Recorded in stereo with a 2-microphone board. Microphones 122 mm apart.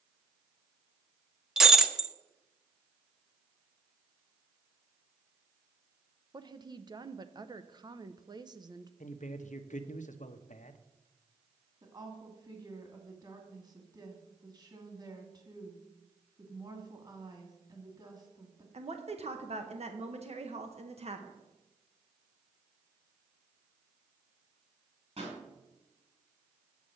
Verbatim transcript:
What had he done but utter commonplaces and And you began to hear good news as well as bad? The awful figure of the darkness of death was shown there too, with mournful eyes and the dust of b And what do they talk about in that momentary halt in the tavern?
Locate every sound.
1.6 s breaking glass: 5° right (ahead or behind), 0.7 m
6.3 s a woman speaking: 30° right (ahead or behind), 0.6 m
9.0 s a man speaking: 70° left (ahead or behind), 0.8 m
11.8 s a woman speaking: 30° right (ahead or behind), 2.0 m
18.7 s a woman speaking: 50° right (ahead or behind), 1.0 m
25.2 s a pop: 55° right (ahead or behind), 5 m